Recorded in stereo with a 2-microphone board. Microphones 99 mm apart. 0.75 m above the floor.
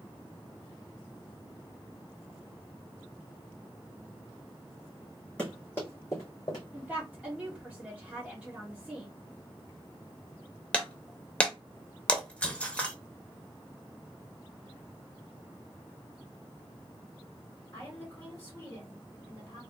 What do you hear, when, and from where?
5.4 s running footsteps: 10° left (ahead or behind), 2 m; by 6.6 s 45° left (ahead or behind), 2.5 m
6.7 s a woman speaking: 5° right (ahead or behind), 1.7 m
10.7 s breaking glass: 15° left (ahead or behind), 0.6 m
17.7 s a woman speaking: 25° left (ahead or behind), 2.5 m